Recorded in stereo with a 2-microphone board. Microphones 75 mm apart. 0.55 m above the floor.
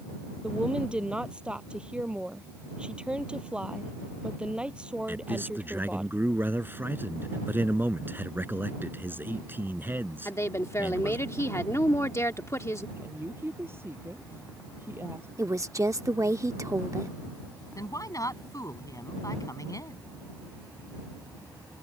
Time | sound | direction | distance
0.4 | a woman speaking | 15° right (ahead or behind) | ?
5.1 | a man speaking | 25° right (ahead or behind) | ?
10.2 | a woman speaking | 40° left (ahead or behind) | ?
13.0 | a woman speaking | 30° right (ahead or behind) | ?
15.4 | a woman speaking | 45° right (ahead or behind) | ?
17.8 | a woman speaking | 50° left (ahead or behind) | ?